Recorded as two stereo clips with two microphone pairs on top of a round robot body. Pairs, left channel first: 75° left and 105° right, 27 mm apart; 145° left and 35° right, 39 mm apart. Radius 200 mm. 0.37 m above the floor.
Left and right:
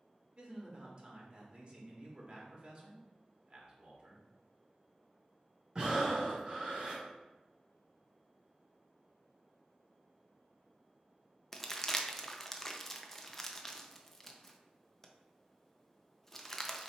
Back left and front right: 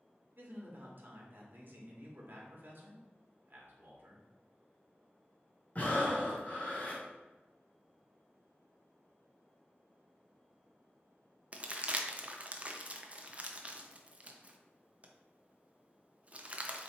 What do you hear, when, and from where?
0.3 s a man speaking: 60° right, 1.6 m
5.8 s breathing: 165° right, 1.5 m
11.5 s crumpling: 5° left, 0.8 m